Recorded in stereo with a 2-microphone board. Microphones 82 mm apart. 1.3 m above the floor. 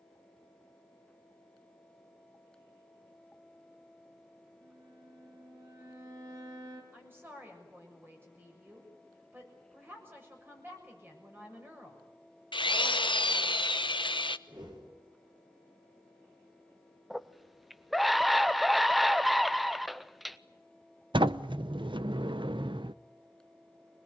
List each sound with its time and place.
4.6 s a violin: 55° right (ahead or behind), 6 m
6.9 s a woman speaking: 25° right (ahead or behind), 7 m
12.5 s a drill: 80° left, 0.8 m
14.5 s a whoosh: 70° right (ahead or behind), 6 m
17.1 s a scream: centre (ahead or behind), 0.5 m
21.1 s a sliding door: 80° right, 0.6 m